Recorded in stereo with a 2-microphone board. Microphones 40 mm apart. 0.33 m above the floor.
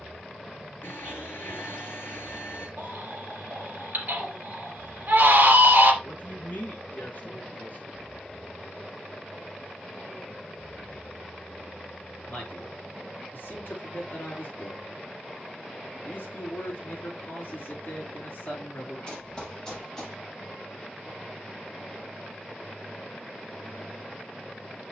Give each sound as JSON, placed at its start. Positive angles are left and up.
{"t": 0.8, "sound": "a blender", "side_deg": 65, "distance_m": 5.0}
{"t": 2.8, "sound": "a baby crying", "side_deg": -45, "distance_m": 3.0}
{"t": 6.0, "sound": "a man speaking", "side_deg": 45, "distance_m": 4.0}
{"t": 12.3, "sound": "a man speaking", "side_deg": 50, "distance_m": 5.0}
{"t": 19.1, "sound": "running footsteps", "side_deg": 25, "distance_m": 5.0}